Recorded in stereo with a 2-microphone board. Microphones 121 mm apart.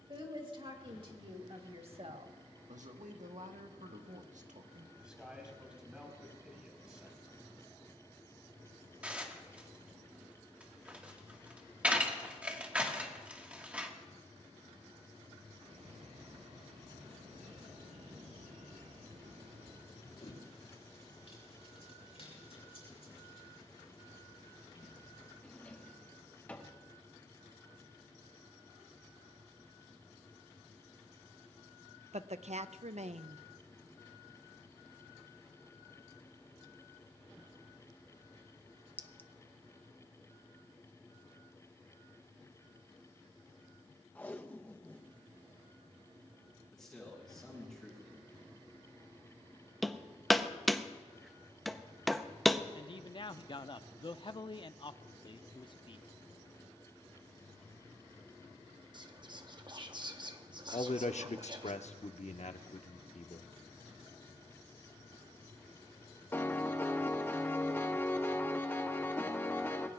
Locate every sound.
0.1 s a woman speaking: 45° right (ahead or behind), 3.5 m; by 2.3 s 60° right (ahead or behind), 0.9 m
2.7 s a man speaking: 85° right, 1.5 m
5.0 s a man speaking: 10° right (ahead or behind), 4.5 m
9.0 s dishes clattering: 10° right (ahead or behind), 1.6 m
15.6 s a bird: 65° right (ahead or behind), 9.5 m
19.9 s running footsteps: 60° left (ahead or behind), 5.5 m; by 25.3 s 45° left (ahead or behind), 7 m
25.4 s a drawer: 10° left (ahead or behind), 1.4 m
32.1 s a woman speaking: 65° right (ahead or behind), 0.6 m
39.0 s a clink: 15° left (ahead or behind), 0.5 m
44.1 s tape being pulled: 15° left (ahead or behind), 0.8 m
46.7 s a man speaking: 5° left (ahead or behind), 7 m
49.8 s hammering: centre (ahead or behind), 0.7 m
52.8 s a man speaking: 40° left (ahead or behind), 0.5 m
58.9 s whispering: 40° right (ahead or behind), 0.8 m
60.7 s a man speaking: 65° left (ahead or behind), 0.9 m
66.3 s a piano: 15° left (ahead or behind), 0.7 m